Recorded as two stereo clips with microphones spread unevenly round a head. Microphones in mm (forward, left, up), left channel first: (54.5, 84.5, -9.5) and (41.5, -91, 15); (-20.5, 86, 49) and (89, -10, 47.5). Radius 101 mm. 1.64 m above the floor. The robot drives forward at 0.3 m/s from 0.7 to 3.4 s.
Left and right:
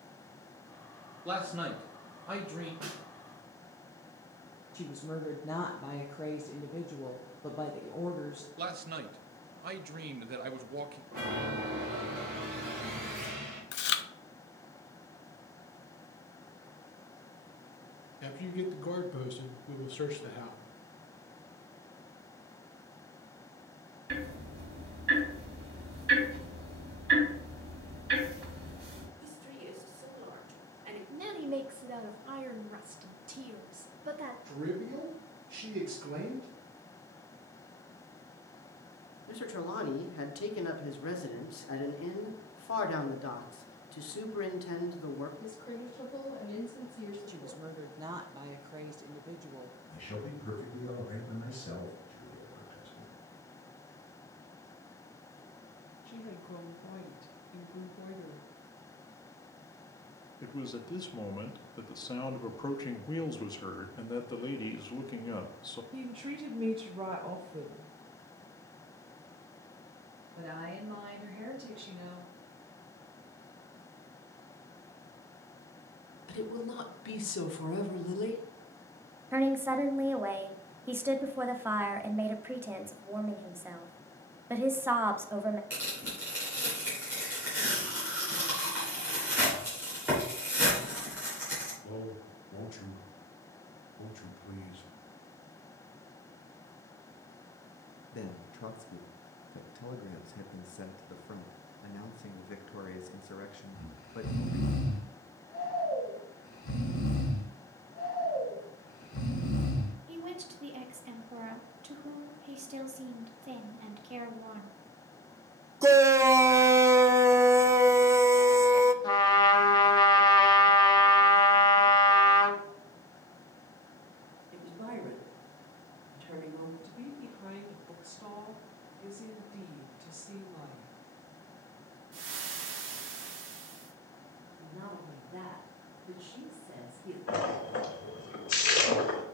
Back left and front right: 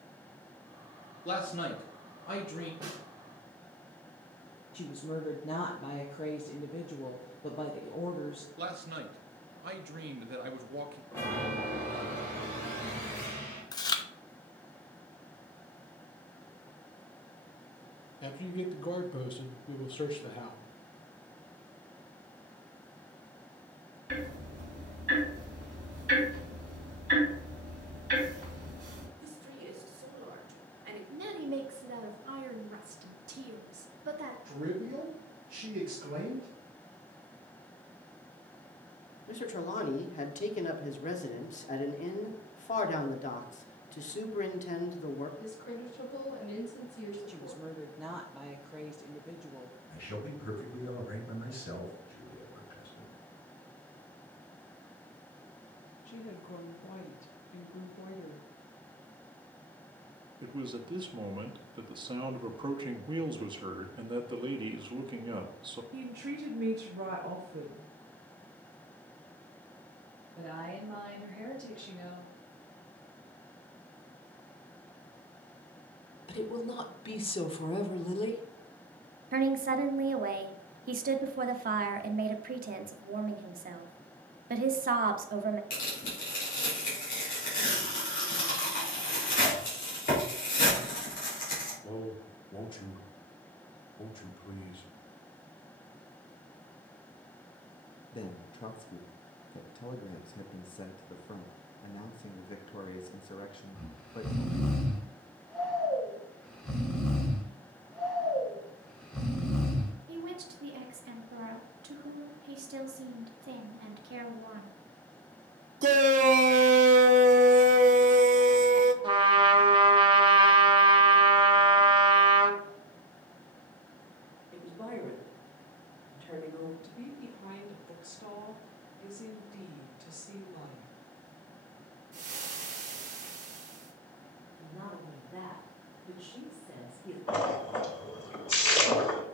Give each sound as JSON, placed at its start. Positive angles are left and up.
{"t": 1.2, "sound": "a man speaking", "azimuth_deg": -170, "distance_m": 0.8}
{"t": 2.8, "sound": "a snare drum", "azimuth_deg": -110, "distance_m": 1.1}
{"t": 4.7, "sound": "a woman speaking", "azimuth_deg": 160, "distance_m": 0.6}
{"t": 8.6, "sound": "a man speaking", "azimuth_deg": -80, "distance_m": 0.6}
{"t": 11.1, "sound": "a chime", "azimuth_deg": -145, "distance_m": 1.9}
{"t": 13.7, "sound": "chewing", "azimuth_deg": 80, "distance_m": 0.5}
{"t": 18.2, "sound": "a man speaking", "azimuth_deg": 90, "distance_m": 0.9}
{"t": 24.1, "sound": "ticking", "azimuth_deg": -90, "distance_m": 3.5}
{"t": 29.2, "sound": "a woman speaking", "azimuth_deg": -45, "distance_m": 1.8}
{"t": 31.1, "sound": "a woman speaking", "azimuth_deg": -55, "distance_m": 0.9}
{"t": 34.5, "sound": "a man speaking", "azimuth_deg": -80, "distance_m": 1.7}
{"t": 39.3, "sound": "a man speaking", "azimuth_deg": 100, "distance_m": 1.1}
{"t": 45.4, "sound": "a woman speaking", "azimuth_deg": 155, "distance_m": 2.5}
{"t": 47.3, "sound": "a woman speaking", "azimuth_deg": -125, "distance_m": 0.6}
{"t": 49.9, "sound": "a man speaking", "azimuth_deg": 150, "distance_m": 4.5}
{"t": 56.0, "sound": "a woman speaking", "azimuth_deg": 125, "distance_m": 0.7}
{"t": 60.4, "sound": "a man speaking", "azimuth_deg": 15, "distance_m": 1.0}
{"t": 65.9, "sound": "a woman speaking", "azimuth_deg": -40, "distance_m": 0.9}
{"t": 70.3, "sound": "a woman speaking", "azimuth_deg": -135, "distance_m": 3.5}
{"t": 76.3, "sound": "a woman speaking", "azimuth_deg": 85, "distance_m": 1.1}
{"t": 79.3, "sound": "a woman speaking", "azimuth_deg": -15, "distance_m": 0.9}
{"t": 85.7, "sound": "tearing paper", "azimuth_deg": -175, "distance_m": 3.0}
{"t": 91.8, "sound": "a man speaking", "azimuth_deg": 80, "distance_m": 1.5}
{"t": 98.1, "sound": "a man speaking", "azimuth_deg": 90, "distance_m": 0.7}
{"t": 103.8, "sound": "snoring", "azimuth_deg": 60, "distance_m": 2.5}
{"t": 110.1, "sound": "a woman speaking", "azimuth_deg": -50, "distance_m": 1.2}
{"t": 115.8, "sound": "a shout", "azimuth_deg": -35, "distance_m": 0.5}
{"t": 119.0, "sound": "a trumpet", "azimuth_deg": 15, "distance_m": 0.8}
{"t": 124.5, "sound": "a woman speaking", "azimuth_deg": -140, "distance_m": 1.9}
{"t": 126.8, "sound": "a woman speaking", "azimuth_deg": -175, "distance_m": 2.0}
{"t": 132.1, "sound": "frying", "azimuth_deg": -85, "distance_m": 1.0}
{"t": 134.6, "sound": "a woman speaking", "azimuth_deg": -140, "distance_m": 1.4}
{"t": 137.3, "sound": "a splash", "azimuth_deg": 90, "distance_m": 3.0}